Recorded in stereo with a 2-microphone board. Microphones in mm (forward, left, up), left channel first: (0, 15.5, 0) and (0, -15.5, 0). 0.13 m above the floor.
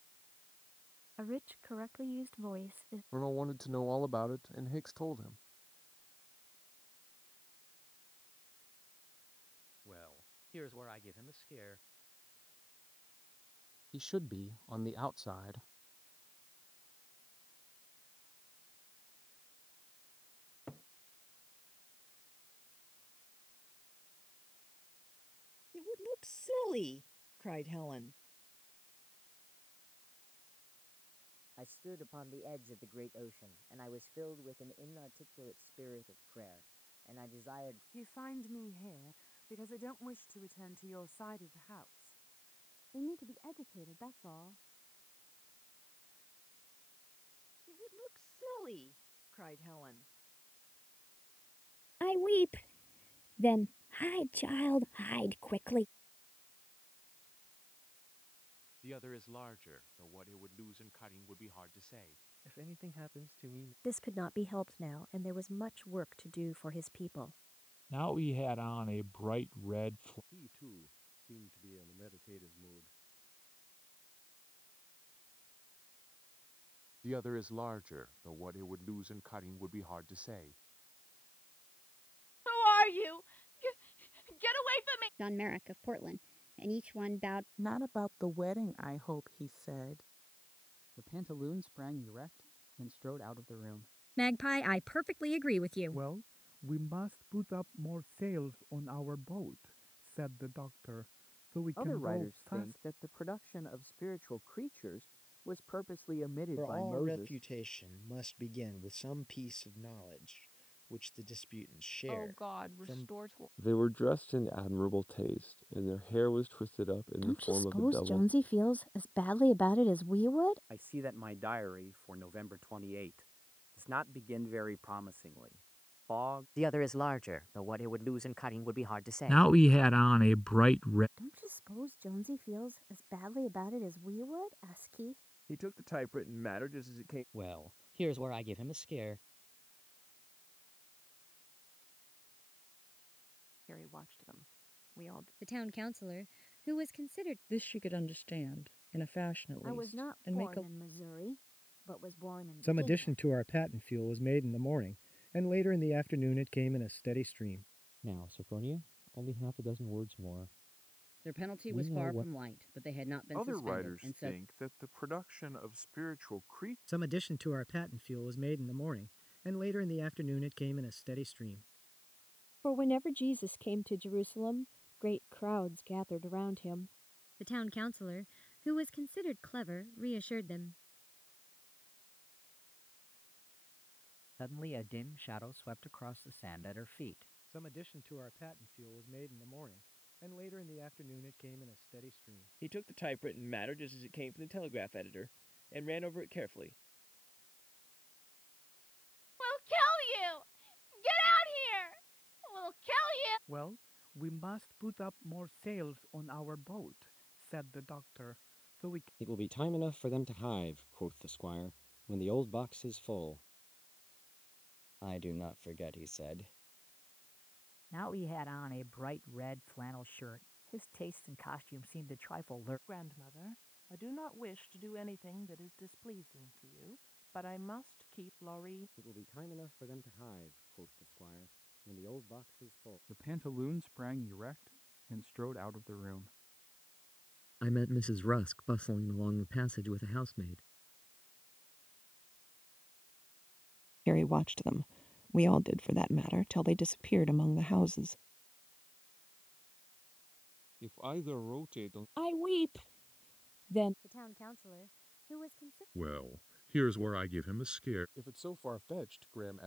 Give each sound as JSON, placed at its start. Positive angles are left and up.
{"t": 1.2, "sound": "a woman speaking", "side_deg": -65}
{"t": 3.1, "sound": "a man speaking", "side_deg": 10}
{"t": 9.8, "sound": "a man speaking", "side_deg": 35}
{"t": 13.9, "sound": "a man speaking", "side_deg": -20}
{"t": 20.7, "sound": "a cupboard door", "side_deg": 30}
{"t": 25.7, "sound": "a woman speaking", "side_deg": 15}
{"t": 31.6, "sound": "a man speaking", "side_deg": -80}
{"t": 37.9, "sound": "a woman speaking", "side_deg": 80}
{"t": 42.9, "sound": "a woman speaking", "side_deg": 65}
{"t": 47.7, "sound": "a woman speaking", "side_deg": 15}
{"t": 52.0, "sound": "a woman speaking", "side_deg": 65}
{"t": 58.8, "sound": "a man speaking", "side_deg": 25}
{"t": 62.5, "sound": "a man speaking", "side_deg": -65}
{"t": 63.8, "sound": "a woman speaking", "side_deg": 15}
{"t": 67.9, "sound": "a man speaking", "side_deg": 35}
{"t": 70.3, "sound": "a man speaking", "side_deg": 30}
{"t": 77.0, "sound": "a man speaking", "side_deg": -40}
{"t": 82.5, "sound": "a shout", "side_deg": 65}
{"t": 85.2, "sound": "a woman speaking", "side_deg": -40}
{"t": 87.6, "sound": "a woman speaking", "side_deg": -5}
{"t": 91.0, "sound": "a man speaking", "side_deg": -40}
{"t": 94.2, "sound": "a woman speaking", "side_deg": 15}
{"t": 95.9, "sound": "a man speaking", "side_deg": -60}
{"t": 101.8, "sound": "a man speaking", "side_deg": 55}
{"t": 106.6, "sound": "a man speaking", "side_deg": 20}
{"t": 112.1, "sound": "a woman speaking", "side_deg": -5}
{"t": 113.6, "sound": "a man speaking", "side_deg": 50}
{"t": 117.2, "sound": "a woman speaking", "side_deg": 50}
{"t": 120.7, "sound": "a man speaking", "side_deg": -80}
{"t": 126.6, "sound": "a man speaking", "side_deg": 20}
{"t": 129.3, "sound": "a man speaking", "side_deg": 20}
{"t": 131.2, "sound": "a woman speaking", "side_deg": -65}
{"t": 135.5, "sound": "a man speaking", "side_deg": -5}
{"t": 137.3, "sound": "a man speaking", "side_deg": -25}
{"t": 143.7, "sound": "a woman speaking", "side_deg": 35}
{"t": 145.4, "sound": "a woman speaking", "side_deg": -10}
{"t": 147.5, "sound": "a woman speaking", "side_deg": 60}
{"t": 149.6, "sound": "a woman speaking", "side_deg": 60}
{"t": 152.6, "sound": "a man speaking", "side_deg": 55}
{"t": 158.0, "sound": "a man speaking", "side_deg": -55}
{"t": 161.2, "sound": "a woman speaking", "side_deg": -40}
{"t": 163.3, "sound": "a man speaking", "side_deg": -30}
{"t": 166.9, "sound": "a man speaking", "side_deg": -5}
{"t": 172.6, "sound": "a woman speaking", "side_deg": 55}
{"t": 177.4, "sound": "a woman speaking", "side_deg": 45}
{"t": 184.4, "sound": "a man speaking", "side_deg": 75}
{"t": 187.5, "sound": "a man speaking", "side_deg": 35}
{"t": 192.6, "sound": "a man speaking", "side_deg": 45}
{"t": 199.4, "sound": "a shout", "side_deg": 40}
{"t": 203.5, "sound": "a man speaking", "side_deg": 15}
{"t": 209.2, "sound": "a man speaking", "side_deg": 35}
{"t": 215.0, "sound": "a man speaking", "side_deg": 10}
{"t": 217.9, "sound": "a man speaking", "side_deg": 70}
{"t": 222.9, "sound": "a woman speaking", "side_deg": 40}
{"t": 229.0, "sound": "a man speaking", "side_deg": 80}
{"t": 233.1, "sound": "a man speaking", "side_deg": -25}
{"t": 237.6, "sound": "a man speaking", "side_deg": 35}
{"t": 244.1, "sound": "a woman speaking", "side_deg": 35}
{"t": 250.8, "sound": "a man speaking", "side_deg": -40}
{"t": 252.2, "sound": "a woman speaking", "side_deg": 5}
{"t": 254.0, "sound": "a woman speaking", "side_deg": 80}
{"t": 255.9, "sound": "a man speaking", "side_deg": -25}
{"t": 258.2, "sound": "a man speaking", "side_deg": -10}